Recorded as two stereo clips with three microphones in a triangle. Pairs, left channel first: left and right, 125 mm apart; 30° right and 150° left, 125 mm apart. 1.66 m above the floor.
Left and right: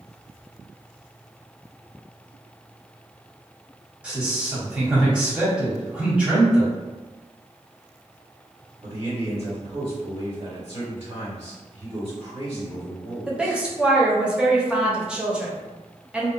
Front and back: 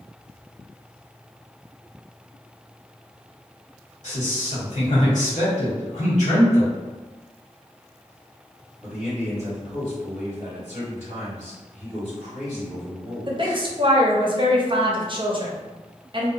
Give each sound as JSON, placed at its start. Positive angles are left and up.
{"t": 4.0, "sound": "a man speaking", "azimuth_deg": -10, "distance_m": 1.2}
{"t": 8.8, "sound": "a man speaking", "azimuth_deg": -50, "distance_m": 1.8}
{"t": 13.3, "sound": "a woman speaking", "azimuth_deg": -170, "distance_m": 0.6}